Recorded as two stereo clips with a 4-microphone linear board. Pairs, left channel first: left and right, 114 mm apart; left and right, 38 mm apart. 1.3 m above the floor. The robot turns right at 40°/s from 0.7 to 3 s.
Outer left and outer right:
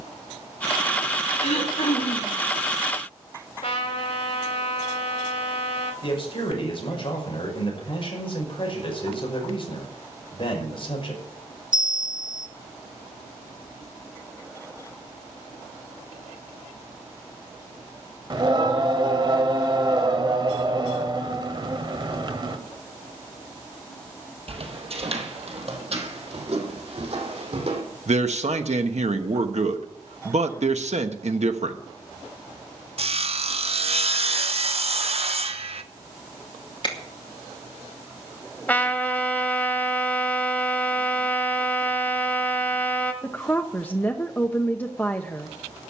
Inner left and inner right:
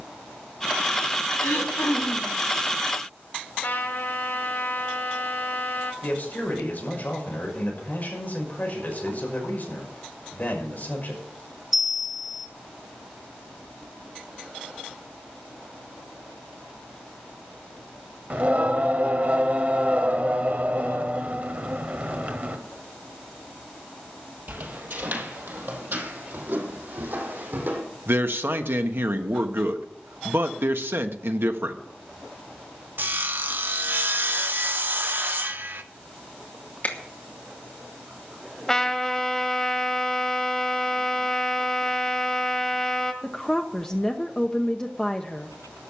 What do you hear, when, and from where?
1.4 s throat clearing: 85° left, 2.5 m; by 2.4 s 125° left, 2.5 m
3.6 s a trumpet: 65° left (ahead or behind), 2.5 m
6.0 s a man speaking: 50° left (ahead or behind), 5.5 m
11.7 s a bell: 10° right (ahead or behind), 1.4 m
18.3 s singing: 45° right (ahead or behind), 1.5 m
24.5 s footsteps: 55° right (ahead or behind), 2.5 m; by 27.8 s 65° right (ahead or behind), 4 m
28.1 s a man speaking: 75° right (ahead or behind), 1.2 m
33.0 s sawing: 60° right (ahead or behind), 0.8 m
36.8 s a finger snap: 45° left (ahead or behind), 2.5 m
38.7 s a trumpet: 15° left (ahead or behind), 1.2 m
43.2 s a woman speaking: 15° left (ahead or behind), 0.8 m